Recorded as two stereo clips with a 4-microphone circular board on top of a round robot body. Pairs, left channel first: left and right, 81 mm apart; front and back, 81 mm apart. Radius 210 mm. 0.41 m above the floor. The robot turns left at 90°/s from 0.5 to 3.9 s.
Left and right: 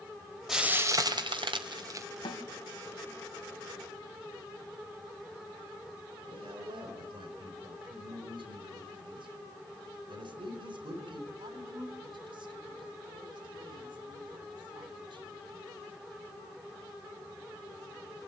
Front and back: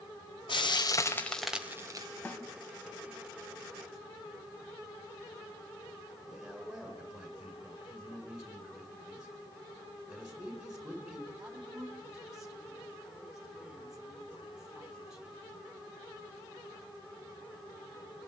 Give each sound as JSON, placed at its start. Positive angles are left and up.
{"t": 0.5, "sound": "frying", "azimuth_deg": -5, "distance_m": 3.0}
{"t": 2.2, "sound": "a snare drum", "azimuth_deg": 70, "distance_m": 2.5}
{"t": 6.2, "sound": "a man speaking", "azimuth_deg": -95, "distance_m": 7.0}
{"t": 11.3, "sound": "a woman speaking", "azimuth_deg": -100, "distance_m": 5.0}